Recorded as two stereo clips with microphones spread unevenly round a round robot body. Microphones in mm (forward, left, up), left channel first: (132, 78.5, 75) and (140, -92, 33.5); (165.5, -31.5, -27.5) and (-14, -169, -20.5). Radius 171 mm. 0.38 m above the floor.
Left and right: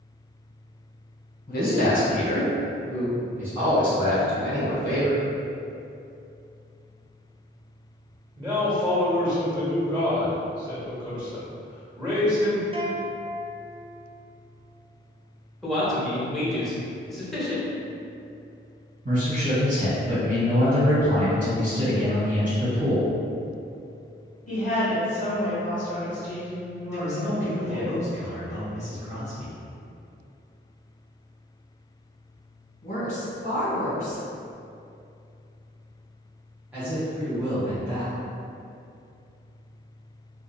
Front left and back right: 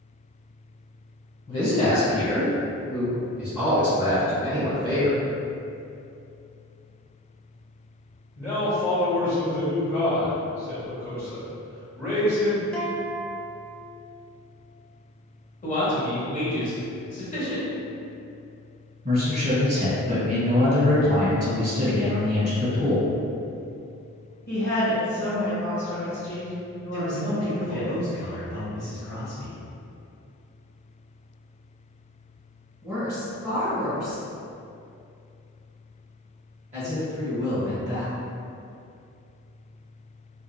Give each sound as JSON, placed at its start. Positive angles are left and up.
{"t": 1.5, "sound": "a man speaking", "azimuth_deg": 80, "distance_m": 1.1}
{"t": 8.4, "sound": "a man speaking", "azimuth_deg": -20, "distance_m": 1.8}
{"t": 12.7, "sound": "a guitar", "azimuth_deg": -45, "distance_m": 0.7}
{"t": 15.6, "sound": "a man speaking", "azimuth_deg": -5, "distance_m": 1.2}
{"t": 19.1, "sound": "a man speaking", "azimuth_deg": -95, "distance_m": 2.0}
{"t": 24.5, "sound": "a woman speaking", "azimuth_deg": 55, "distance_m": 1.6}
{"t": 26.9, "sound": "a man speaking", "azimuth_deg": 60, "distance_m": 1.0}
{"t": 32.8, "sound": "a woman speaking", "azimuth_deg": 135, "distance_m": 1.1}
{"t": 36.7, "sound": "a man speaking", "azimuth_deg": -125, "distance_m": 0.9}